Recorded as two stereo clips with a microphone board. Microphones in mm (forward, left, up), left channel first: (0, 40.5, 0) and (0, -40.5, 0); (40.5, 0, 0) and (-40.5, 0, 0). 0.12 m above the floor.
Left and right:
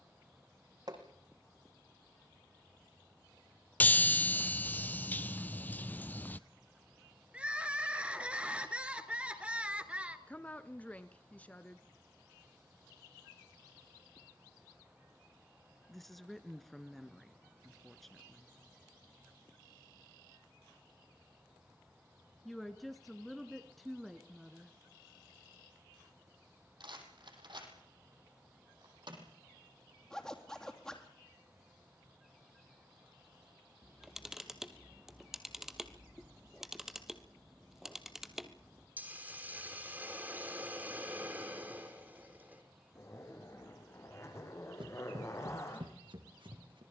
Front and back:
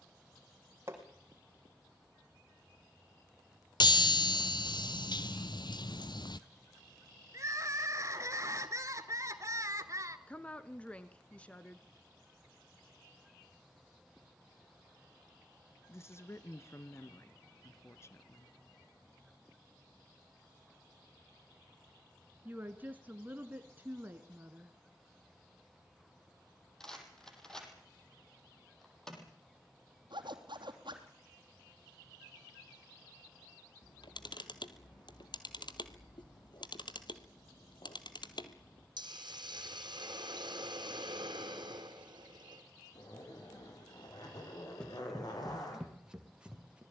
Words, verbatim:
Come out and drink, he shouted. This is written from memory, unfortunately. You are just a little bit too late, Mother.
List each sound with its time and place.
0.9 s hammering: 120° right, 4.5 m
3.8 s a chime: 20° left, 0.8 m
7.3 s crying: 160° right, 1.6 m
10.3 s a woman speaking: 45° left, 1.2 m
15.9 s a woman speaking: 5° left, 1.3 m
22.4 s a woman speaking: 175° left, 1.3 m
26.8 s a rattle: 85° right, 5 m
30.1 s a zipper: 170° left, 3 m
33.8 s a camera shutter: 5° right, 1.7 m
39.0 s a hiss: 160° right, 3.5 m
43.0 s a zipper: 35° left, 6 m
44.8 s running footsteps: 80° right, 1.7 m; by 46.8 s 105° right, 4.5 m